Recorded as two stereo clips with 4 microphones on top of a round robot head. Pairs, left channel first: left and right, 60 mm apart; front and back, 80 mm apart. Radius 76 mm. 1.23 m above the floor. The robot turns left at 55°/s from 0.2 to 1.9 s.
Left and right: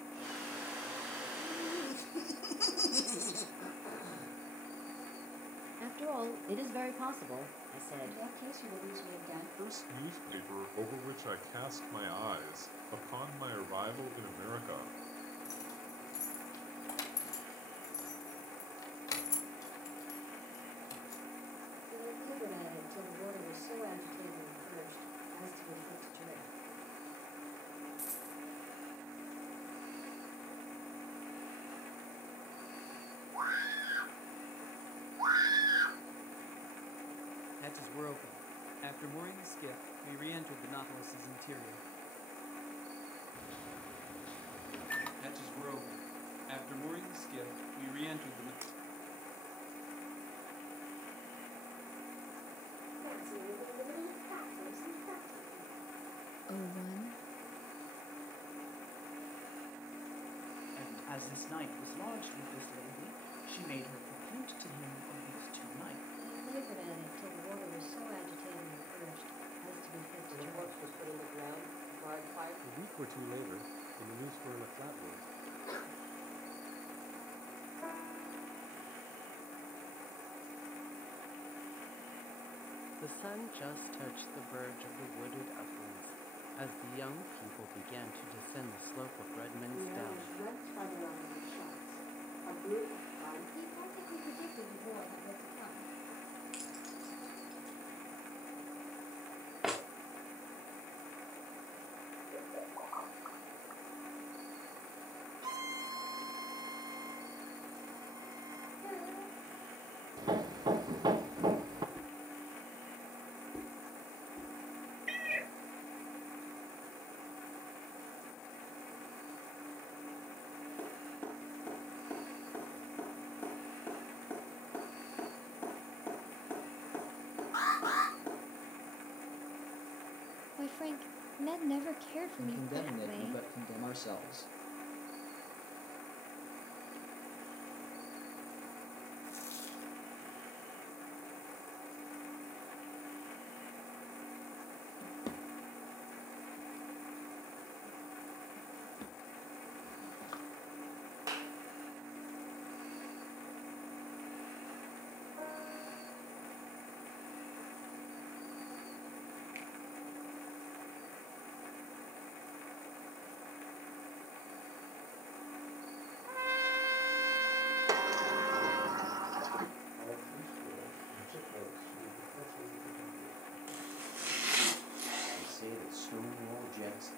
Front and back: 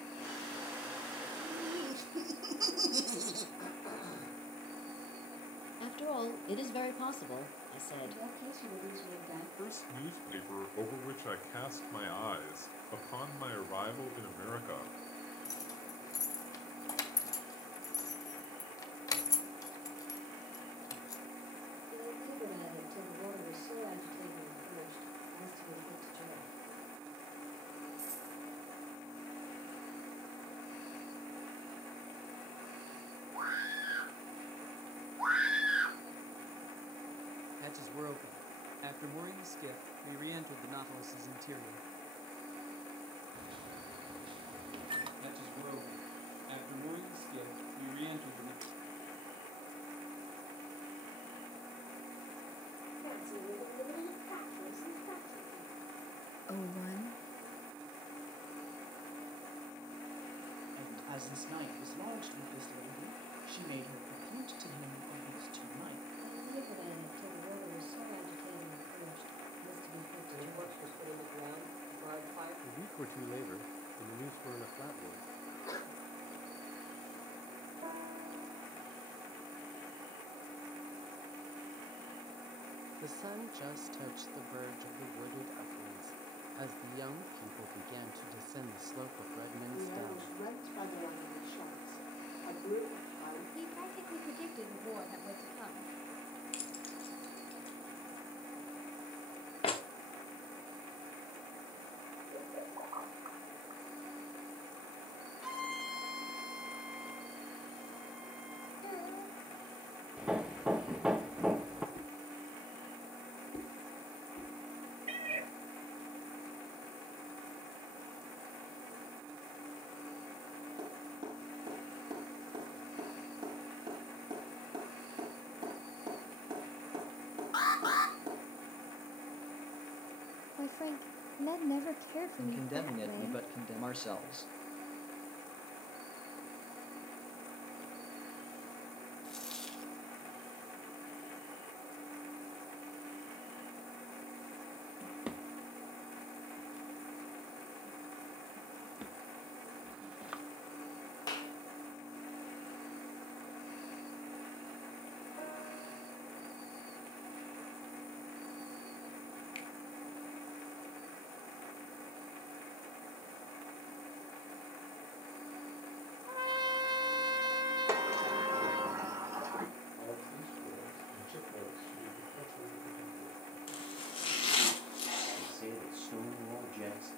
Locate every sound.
1.4 s laughter: 165° left, 2.5 m; by 3.5 s 135° left, 2.5 m
3.6 s throat clearing: 40° left, 3 m
5.8 s a woman speaking: 25° right, 1.1 m
8.0 s a woman speaking: 120° right, 3.5 m
9.6 s a man speaking: 60° right, 1.1 m
15.4 s keys jangling: 45° left, 1.9 m
21.9 s a woman speaking: 130° right, 5.5 m
28.0 s a dropped coin: 170° right, 0.9 m
33.3 s a scream: 120° right, 3 m
35.2 s a scream: 100° right, 1.9 m
37.6 s a man speaking: 135° left, 1.1 m
43.4 s a microwave: 160° left, 1.5 m
45.2 s a man speaking: 170° right, 2 m
48.6 s breaking glass: 140° right, 7 m
53.0 s a woman speaking: 50° right, 5 m
56.5 s a woman speaking: 60° left, 0.8 m
60.8 s a woman speaking: 155° left, 2 m
66.2 s a woman speaking: 160° right, 2.5 m
70.3 s a man speaking: 140° right, 6.5 m
72.6 s a man speaking: 65° right, 0.6 m
75.5 s a sneeze: 45° left, 4.5 m
77.8 s a piano: 175° left, 3 m
83.0 s a woman speaking: 150° left, 0.7 m
89.7 s a woman speaking: 25° left, 4.5 m
93.5 s a woman speaking: 85° left, 2 m
96.5 s keys jangling: 5° right, 1.9 m
102.3 s a pop: 150° left, 6.5 m
105.4 s a violin: 100° right, 2.5 m
108.8 s a child speaking: 25° left, 3 m
110.2 s hammering: 100° right, 0.8 m
112.0 s a whoosh: 10° right, 2.5 m
115.1 s a cat meowing: 170° right, 0.9 m
120.8 s dripping: 150° left, 5.5 m
127.5 s an alarm: 35° left, 2.5 m
130.6 s a woman speaking: straight ahead, 0.6 m
132.4 s a man speaking: 75° left, 1.4 m
139.2 s a dropped coin: 75° left, 0.5 m
145.0 s a drawer: 105° left, 1.0 m
151.3 s a clap: 50° right, 1.8 m
155.4 s a piano: 55° right, 3 m
159.6 s a finger snap: 30° right, 1.5 m
166.3 s a trumpet: 125° right, 0.7 m
167.9 s a sliding door: 115° right, 0.7 m
170.0 s a man speaking: 40° right, 6 m
173.7 s chopping: 25° right, 2.5 m
175.4 s a man speaking: 105° right, 2.0 m